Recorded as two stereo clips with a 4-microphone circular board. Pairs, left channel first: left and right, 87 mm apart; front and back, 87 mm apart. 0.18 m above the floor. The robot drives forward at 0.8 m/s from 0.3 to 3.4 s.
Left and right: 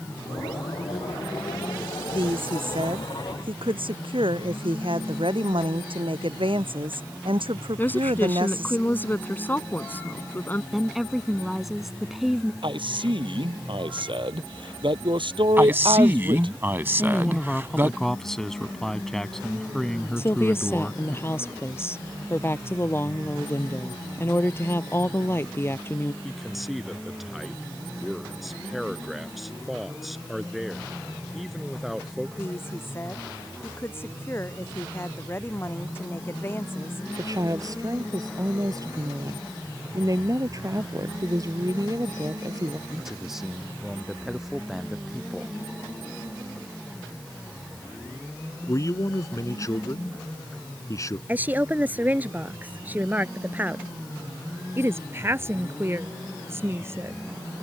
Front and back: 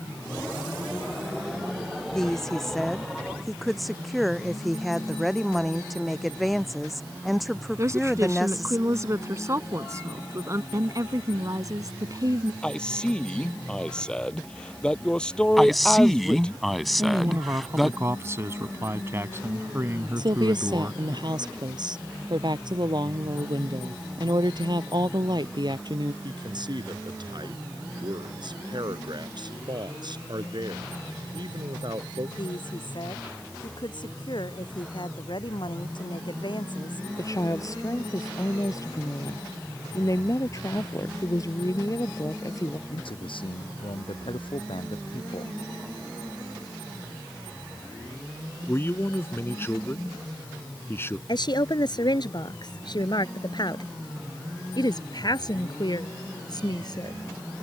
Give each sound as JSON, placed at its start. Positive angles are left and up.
{"t": 2.1, "sound": "a woman speaking", "azimuth_deg": -85}
{"t": 7.8, "sound": "a woman speaking", "azimuth_deg": 145}
{"t": 10.7, "sound": "a woman speaking", "azimuth_deg": -175}
{"t": 12.6, "sound": "a man speaking", "azimuth_deg": -80}
{"t": 15.6, "sound": "a man speaking", "azimuth_deg": -90}
{"t": 17.0, "sound": "a man speaking", "azimuth_deg": 170}
{"t": 20.2, "sound": "a woman speaking", "azimuth_deg": 150}
{"t": 26.2, "sound": "a man speaking", "azimuth_deg": 180}
{"t": 32.4, "sound": "a woman speaking", "azimuth_deg": 25}
{"t": 37.2, "sound": "a woman speaking", "azimuth_deg": -45}
{"t": 42.9, "sound": "a man speaking", "azimuth_deg": -5}
{"t": 48.6, "sound": "a man speaking", "azimuth_deg": 55}
{"t": 51.3, "sound": "a woman speaking", "azimuth_deg": -20}
{"t": 54.8, "sound": "a woman speaking", "azimuth_deg": -30}